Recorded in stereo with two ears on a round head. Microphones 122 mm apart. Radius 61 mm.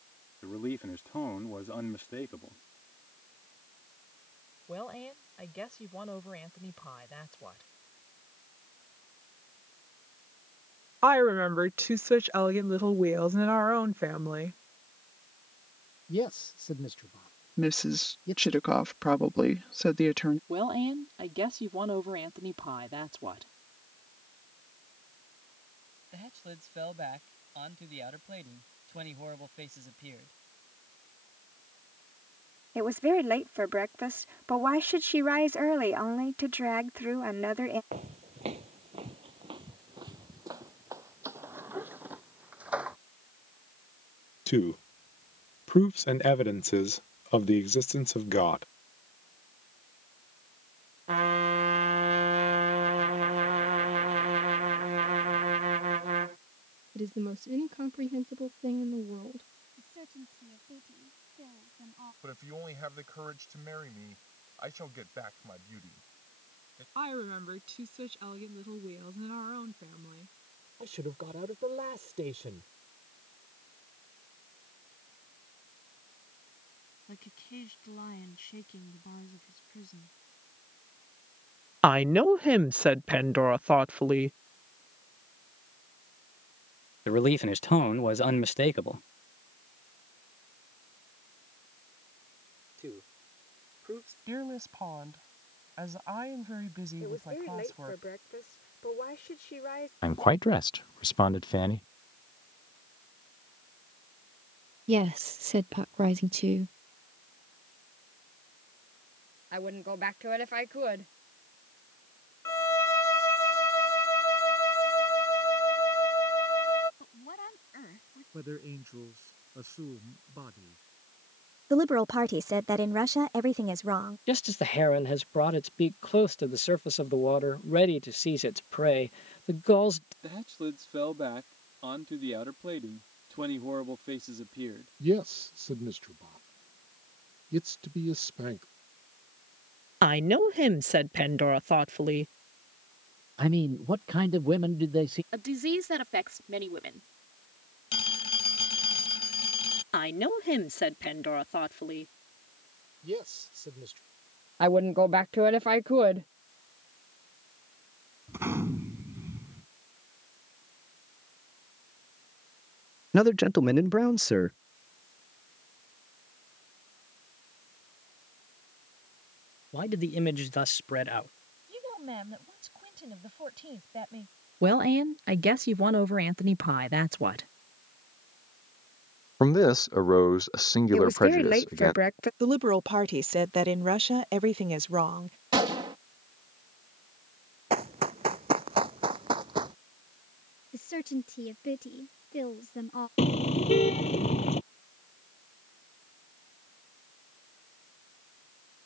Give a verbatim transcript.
The relief in his tone was unmistakable. Well, Anne, I guess you've won over Anthony Pye, that's what. I remember two such elegant little wheels in our own family. Yes, said Mister Bond. Missus Yep. Chitakov, probably, said the attorney. Well, Anne, I guess you've won over Anthony Pye, that's what. The hatch lids fell back onto the outer plating. Twenty horrible faces appeared. It was very late for breakfast, but why should she rise early only to drag through another... In- two. Proofs and evidences of the existence of God. It is the most incomprehensible thing in the world. The certainty of beauty fills them all. But if you only have the courage to marry me, I shall get back my beauty. I remember two such elegant little wheels in our own family. I should have got out at the last station. Like a caged lion shaking the bars of his prison. I know him, said Pandora thoughtfully. The relief in his tone was unmistakable. two. Proofs. Dear Miss Pond, as I am very busy with my classwork... It was very late for breakfast, but why should she rise... I'm quite dressed, responded Fanny. Yes, said Puck, rising too. I wouldn't go back to it if I could. What on earth? Whether angels assume bodies. The Liberal Party said that in Russia everything is wrong. Just as the heron has brought its beak close to the surface of the water, ready to seize its prey, the gulls... The hatch lids fell back onto the outer plating. Twenty horrible faces appeared. Yes, said Mister Bob. It's to be a spank. I know him, said Pandora thoughtfully. I mean, what kind of women did they see? A disease that affects many women. I know him, said Pandora thoughtfully. Yes, said Mister I wouldn't go back to it if I could. Another gentleman in brown, sir. Why did the image thus spread out? You know, ma'am, that once Quentin of the fourteenth bet me. Well, Anne, I guess you've won over Anthony Pye, that's what. From this arose a singular prejudice. It was very late for breakfast. The Liberal Party said that in Russia everything is wrong. The certainty of beauty fills them all.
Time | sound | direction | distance
0.4 | a man speaking | 15° left (ahead or behind) | ?
4.7 | a woman speaking | 5° left (ahead or behind) | ?
11.0 | a woman speaking | 20° right (ahead or behind) | ?
16.1 | a man speaking | 40° left (ahead or behind) | ?
17.6 | a woman speaking | centre (ahead or behind) | ?
20.5 | a woman speaking | 40° right (ahead or behind) | ?
26.1 | a man speaking | 55° right (ahead or behind) | ?
32.8 | a woman speaking | 15° right (ahead or behind) | ?
37.9 | footsteps | 55° right (ahead or behind) | ?
44.5 | a man speaking | 50° left (ahead or behind) | ?
51.1 | a trumpet | 50° right (ahead or behind) | ?
57.0 | a woman speaking | 55° right (ahead or behind) | ?
59.8 | a woman speaking | 40° right (ahead or behind) | ?
62.2 | a man speaking | 25° right (ahead or behind) | ?
67.0 | a woman speaking | 45° right (ahead or behind) | ?
70.8 | a man speaking | 55° right (ahead or behind) | ?
77.1 | a woman speaking | 80° left | ?
81.8 | a woman speaking | 10° right (ahead or behind) | ?
87.1 | a man speaking | 55° left (ahead or behind) | ?
92.8 | a man speaking | 20° right (ahead or behind) | ?
94.3 | a woman speaking | 25° right (ahead or behind) | ?
97.0 | a woman speaking | 85° left | ?
100.0 | a man speaking | 35° left (ahead or behind) | ?
104.9 | a woman speaking | 50° right (ahead or behind) | ?
109.5 | a woman speaking | 65° right (ahead or behind) | ?
112.5 | a violin | 25° left (ahead or behind) | ?
117.0 | a woman speaking | 65° left (ahead or behind) | ?
118.3 | a man speaking | 20° right (ahead or behind) | ?
121.7 | a woman speaking | 25° right (ahead or behind) | ?
124.3 | a man speaking | 50° left (ahead or behind) | ?
130.2 | a man speaking | 35° right (ahead or behind) | ?
135.0 | a man speaking | 45° right (ahead or behind) | ?
140.0 | a woman speaking | 60° right (ahead or behind) | ?
143.4 | a man speaking | 35° right (ahead or behind) | ?
145.3 | a woman speaking | 85° right | ?
147.9 | a phone ringing | 45° left (ahead or behind) | ?
149.9 | a woman speaking | 80° left | ?
153.0 | a man speaking | 50° right (ahead or behind) | ?
154.6 | a woman speaking | 40° right (ahead or behind) | ?
158.3 | a gunshot | 20° right (ahead or behind) | ?
163.1 | a man speaking | centre (ahead or behind) | ?
169.7 | a man speaking | 60° left (ahead or behind) | ?
171.7 | a woman speaking | 40° right (ahead or behind) | ?
174.6 | a woman speaking | 80° right | ?
179.4 | a man speaking | 30° left (ahead or behind) | ?
180.9 | a woman speaking | 70° left (ahead or behind) | ?
182.4 | a woman speaking | 45° right (ahead or behind) | ?
185.5 | a gunshot | 35° right (ahead or behind) | ?
187.7 | running footsteps | 50° right (ahead or behind) | ?
190.7 | a woman speaking | 70° left (ahead or behind) | ?
193.2 | a car horn | 55° left (ahead or behind) | ?